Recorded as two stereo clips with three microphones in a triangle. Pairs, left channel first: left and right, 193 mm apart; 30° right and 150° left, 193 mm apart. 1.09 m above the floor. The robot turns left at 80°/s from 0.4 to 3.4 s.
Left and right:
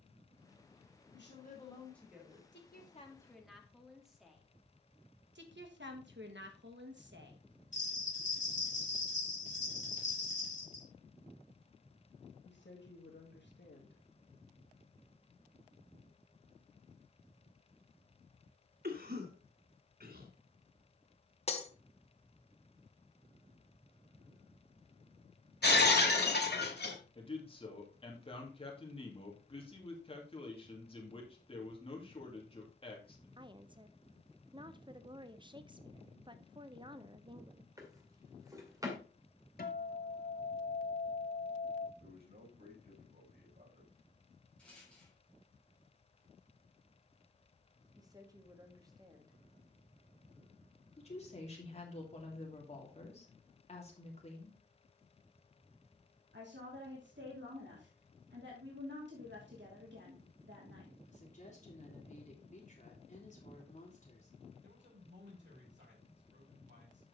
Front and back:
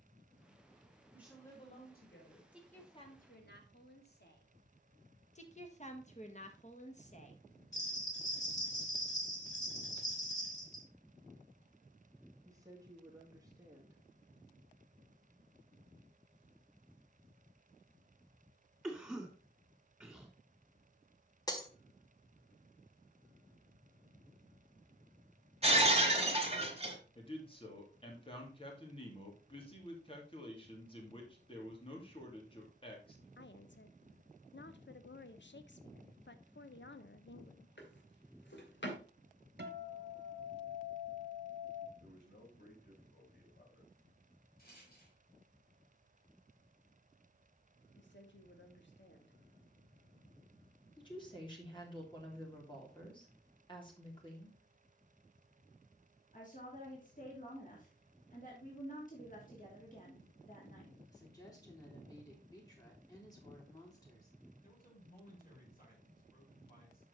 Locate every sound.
1.1 s a woman speaking: 75° left, 2.5 m; by 2.4 s 30° right, 2.5 m
2.5 s a woman speaking: 70° left, 1.9 m; by 4.5 s straight ahead, 1.9 m
5.3 s a woman speaking: 80° right, 1.6 m
7.7 s a bell: 40° left, 3 m
12.4 s a woman speaking: 80° left, 1.9 m
18.8 s a cough: 125° right, 2 m
21.5 s breaking glass: 35° left, 1.2 m
25.6 s breaking glass: 100° left, 1.5 m
27.1 s a man speaking: 30° left, 2.5 m
33.4 s a woman speaking: 25° right, 0.5 m
37.8 s a drawer: 15° right, 2 m
39.6 s a guitar: 125° left, 1.4 m
42.0 s a man speaking: 55° right, 5 m
44.6 s a rattle: 5° left, 3.5 m
48.0 s a woman speaking: 20° right, 1.6 m
51.0 s a woman speaking: 35° left, 2.5 m
56.3 s a woman speaking: 75° right, 3 m
61.1 s a woman speaking: 40° left, 3.5 m
64.6 s a man speaking: 70° right, 5 m